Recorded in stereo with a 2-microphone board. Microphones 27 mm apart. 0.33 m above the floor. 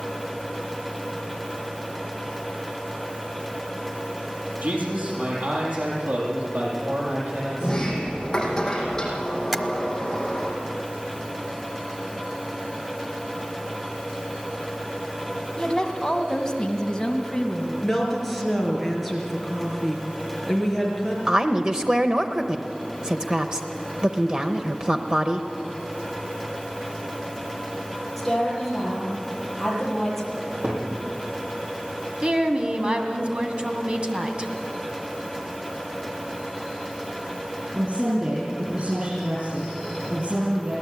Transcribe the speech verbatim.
Jesus, my eyes are closed, but more I cannot see. He had left all those things of his own free will. Melted snow answered for coffee, and we had plenty. I'm neither square nor crooked, said Scraps, looking down at her plump body. Staring down at the lights. Dear me, my wounds were to trouble me tonight. On Sunday, the procession rested, and suddenly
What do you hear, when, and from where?
4.6 s a man speaking: 80° right, 8.5 m; by 8.6 s 75° right (ahead or behind), 12 m
7.6 s a sliding door: 20° left (ahead or behind), 5 m
9.5 s tapping: 5° right (ahead or behind), 1.0 m
15.6 s a woman speaking: 20° left (ahead or behind), 3 m
17.8 s a woman speaking: 5° right (ahead or behind), 4.5 m
21.3 s a woman speaking: 30° right (ahead or behind), 1.0 m
28.2 s a woman speaking: 5° left (ahead or behind), 8.5 m
30.4 s a cupboard door: 65° right (ahead or behind), 8 m
32.2 s a woman speaking: 45° right (ahead or behind), 2.5 m
37.7 s a woman speaking: 50° right (ahead or behind), 7 m